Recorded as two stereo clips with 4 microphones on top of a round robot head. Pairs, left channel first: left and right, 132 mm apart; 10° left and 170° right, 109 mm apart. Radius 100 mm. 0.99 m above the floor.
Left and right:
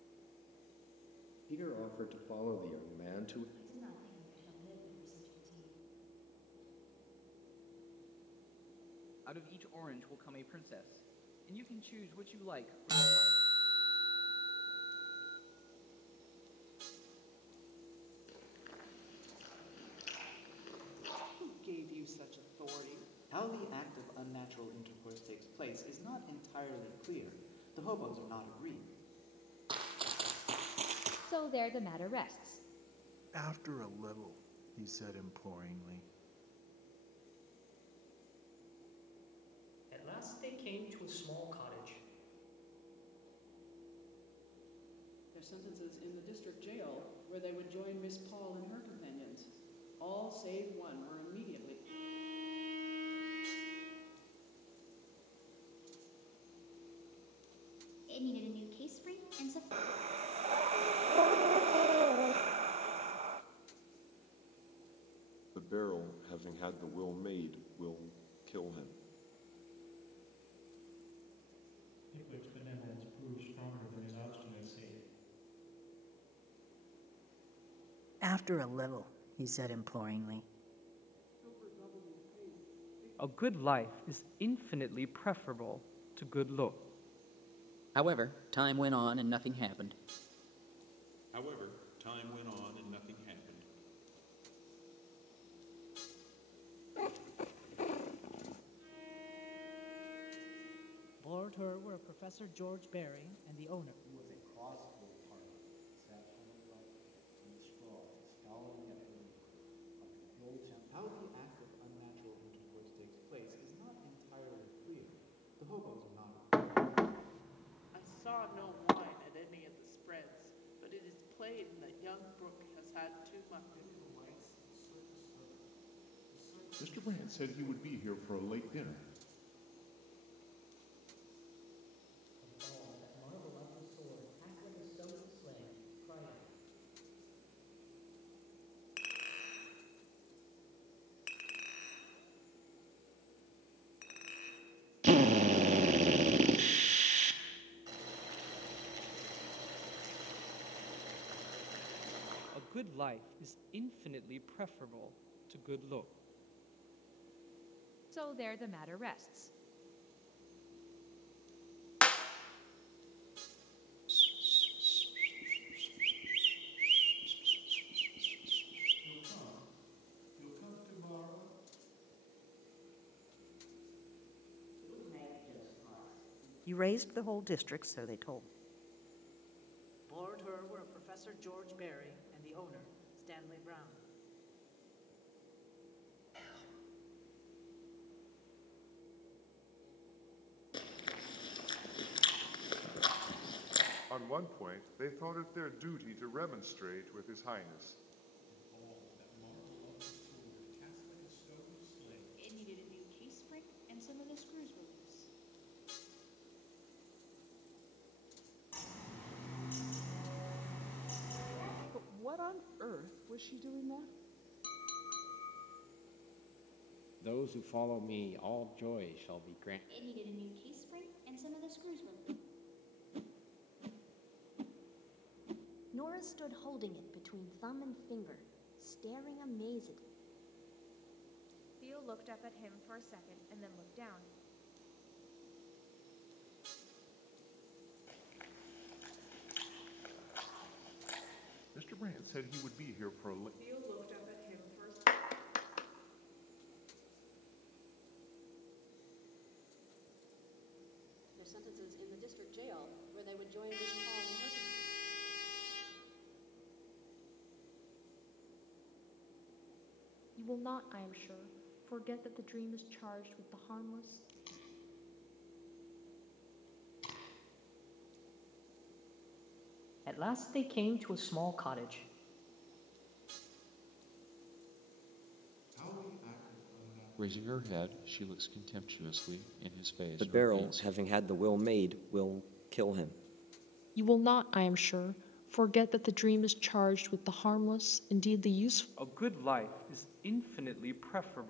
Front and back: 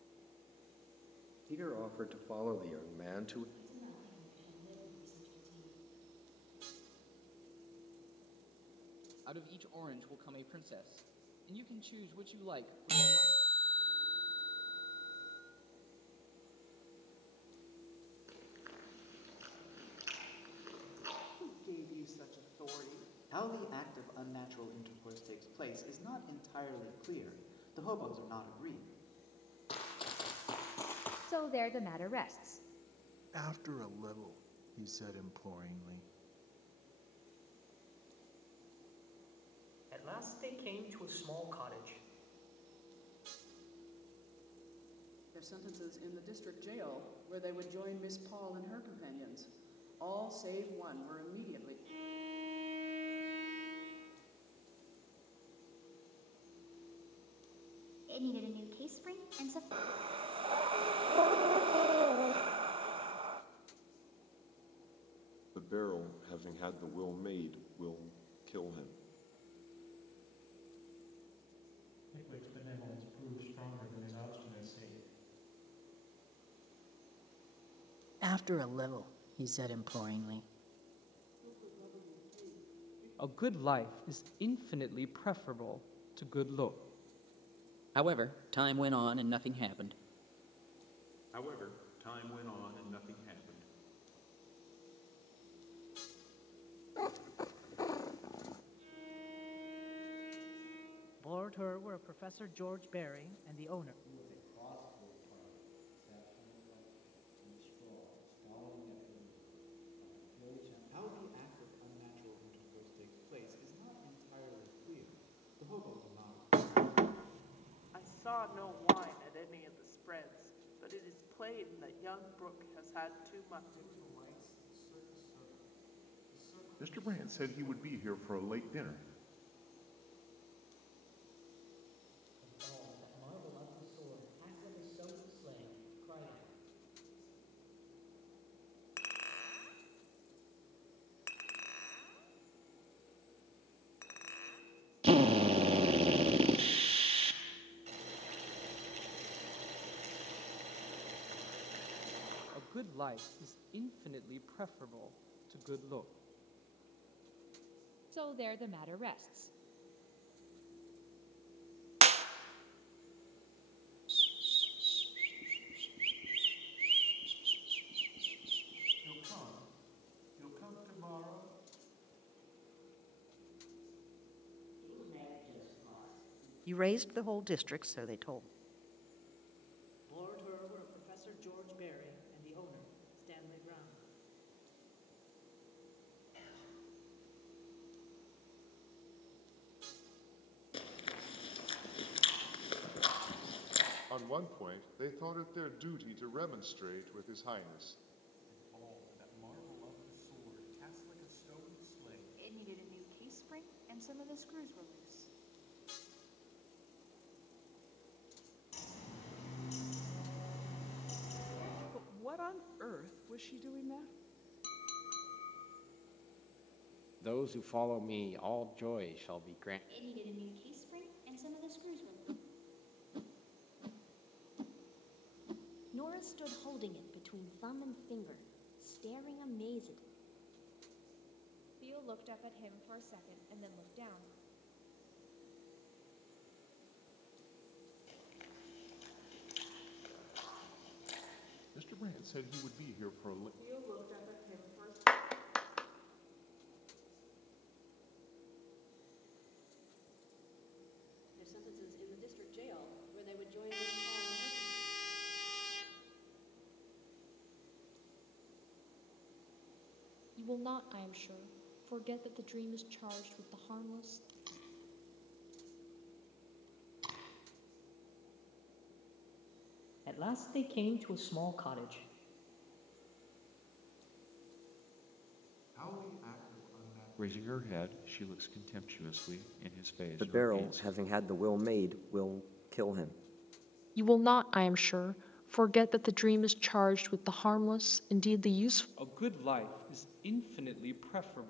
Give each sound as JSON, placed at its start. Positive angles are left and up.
{"t": 1.5, "sound": "a man speaking", "azimuth_deg": 120, "distance_m": 2.0}
{"t": 3.5, "sound": "a woman speaking", "azimuth_deg": 180, "distance_m": 7.0}
{"t": 9.3, "sound": "a man speaking", "azimuth_deg": 165, "distance_m": 1.0}
{"t": 12.9, "sound": "a bell", "azimuth_deg": -150, "distance_m": 1.1}
{"t": 18.3, "sound": "chewing", "azimuth_deg": 125, "distance_m": 8.5}
{"t": 21.4, "sound": "a woman speaking", "azimuth_deg": -55, "distance_m": 2.5}
{"t": 23.3, "sound": "a man speaking", "azimuth_deg": 50, "distance_m": 3.5}
{"t": 29.7, "sound": "running footsteps", "azimuth_deg": -45, "distance_m": 3.0}
{"t": 31.3, "sound": "a woman speaking", "azimuth_deg": 60, "distance_m": 0.9}
{"t": 33.3, "sound": "a man speaking", "azimuth_deg": -145, "distance_m": 0.8}
{"t": 39.9, "sound": "a man speaking", "azimuth_deg": 120, "distance_m": 5.0}
{"t": 45.3, "sound": "a woman speaking", "azimuth_deg": 135, "distance_m": 2.5}
{"t": 51.9, "sound": "a violin", "azimuth_deg": -130, "distance_m": 3.5}
{"t": 58.1, "sound": "a woman speaking", "azimuth_deg": 120, "distance_m": 2.5}
{"t": 59.7, "sound": "breathing", "azimuth_deg": -130, "distance_m": 0.6}
{"t": 65.5, "sound": "a man speaking", "azimuth_deg": 45, "distance_m": 1.6}
{"t": 72.1, "sound": "a man speaking", "azimuth_deg": 55, "distance_m": 6.5}
{"t": 78.2, "sound": "a man speaking", "azimuth_deg": -150, "distance_m": 0.6}
{"t": 81.4, "sound": "a woman speaking", "azimuth_deg": -170, "distance_m": 3.0}
{"t": 83.2, "sound": "a man speaking", "azimuth_deg": 20, "distance_m": 0.6}
{"t": 88.0, "sound": "a man speaking", "azimuth_deg": -140, "distance_m": 0.5}
{"t": 91.3, "sound": "a man speaking", "azimuth_deg": -65, "distance_m": 3.0}
{"t": 97.0, "sound": "a cat meowing", "azimuth_deg": 65, "distance_m": 0.7}
{"t": 98.8, "sound": "a violin", "azimuth_deg": -170, "distance_m": 8.5}
{"t": 101.2, "sound": "a man speaking", "azimuth_deg": 80, "distance_m": 0.7}
{"t": 104.0, "sound": "a man speaking", "azimuth_deg": -25, "distance_m": 6.5}
{"t": 110.9, "sound": "a man speaking", "azimuth_deg": -145, "distance_m": 3.0}
{"t": 116.5, "sound": "knocking", "azimuth_deg": 180, "distance_m": 0.5}
{"t": 117.9, "sound": "a woman speaking", "azimuth_deg": 75, "distance_m": 2.5}
{"t": 123.7, "sound": "a man speaking", "azimuth_deg": 55, "distance_m": 9.0}
{"t": 126.8, "sound": "a man speaking", "azimuth_deg": 125, "distance_m": 1.5}
{"t": 132.4, "sound": "a man speaking", "azimuth_deg": 155, "distance_m": 5.0}
{"t": 139.0, "sound": "a clink", "azimuth_deg": 75, "distance_m": 3.0}
{"t": 145.0, "sound": "a drill", "azimuth_deg": -130, "distance_m": 1.2}
{"t": 147.9, "sound": "boiling", "azimuth_deg": -155, "distance_m": 7.0}
{"t": 152.5, "sound": "a man speaking", "azimuth_deg": -120, "distance_m": 0.5}
{"t": 158.1, "sound": "a woman speaking", "azimuth_deg": 180, "distance_m": 0.6}
{"t": 162.0, "sound": "a clap", "azimuth_deg": 170, "distance_m": 0.8}
{"t": 164.1, "sound": "a bird", "azimuth_deg": -130, "distance_m": 1.4}
{"t": 169.0, "sound": "a man speaking", "azimuth_deg": 125, "distance_m": 7.0}
{"t": 174.8, "sound": "a man speaking", "azimuth_deg": 170, "distance_m": 8.0}
{"t": 176.7, "sound": "a woman speaking", "azimuth_deg": 125, "distance_m": 0.5}
{"t": 180.1, "sound": "a man speaking", "azimuth_deg": 0, "distance_m": 3.0}
{"t": 186.3, "sound": "whispering", "azimuth_deg": 0, "distance_m": 7.5}
{"t": 190.7, "sound": "chewing", "azimuth_deg": 40, "distance_m": 2.5}
{"t": 194.1, "sound": "a man speaking", "azimuth_deg": -155, "distance_m": 1.3}
{"t": 198.5, "sound": "a man speaking", "azimuth_deg": 125, "distance_m": 5.5}
{"t": 202.4, "sound": "a woman speaking", "azimuth_deg": 125, "distance_m": 2.0}
{"t": 208.7, "sound": "a bird", "azimuth_deg": 15, "distance_m": 8.0}
{"t": 211.9, "sound": "a woman speaking", "azimuth_deg": -75, "distance_m": 0.7}
{"t": 214.6, "sound": "a clink", "azimuth_deg": 40, "distance_m": 1.2}
{"t": 217.2, "sound": "a man speaking", "azimuth_deg": 95, "distance_m": 0.7}
{"t": 219.9, "sound": "a woman speaking", "azimuth_deg": -140, "distance_m": 3.5}
{"t": 222.3, "sound": "a whoosh", "azimuth_deg": -125, "distance_m": 0.6}
{"t": 225.9, "sound": "a woman speaking", "azimuth_deg": 35, "distance_m": 1.7}
{"t": 231.8, "sound": "a woman speaking", "azimuth_deg": -175, "distance_m": 1.7}
{"t": 238.1, "sound": "chewing", "azimuth_deg": 15, "distance_m": 5.5}
{"t": 241.8, "sound": "a man speaking", "azimuth_deg": 20, "distance_m": 1.2}
{"t": 243.6, "sound": "a woman speaking", "azimuth_deg": -105, "distance_m": 3.0}
{"t": 245.1, "sound": "a clap", "azimuth_deg": 90, "distance_m": 1.3}
{"t": 251.4, "sound": "a woman speaking", "azimuth_deg": -35, "distance_m": 3.0}
{"t": 253.7, "sound": "a trumpet", "azimuth_deg": 100, "distance_m": 3.5}
{"t": 260.4, "sound": "a woman speaking", "azimuth_deg": 170, "distance_m": 1.4}
{"t": 264.3, "sound": "tape being pulled", "azimuth_deg": 145, "distance_m": 4.0}
{"t": 270.1, "sound": "a man speaking", "azimuth_deg": 5, "distance_m": 1.2}
{"t": 275.8, "sound": "a man speaking", "azimuth_deg": 75, "distance_m": 8.0}
{"t": 277.2, "sound": "a man speaking", "azimuth_deg": -55, "distance_m": 1.1}
{"t": 280.2, "sound": "a man speaking", "azimuth_deg": -105, "distance_m": 0.5}
{"t": 284.0, "sound": "a woman speaking", "azimuth_deg": 90, "distance_m": 0.5}
{"t": 289.0, "sound": "a man speaking", "azimuth_deg": 15, "distance_m": 1.4}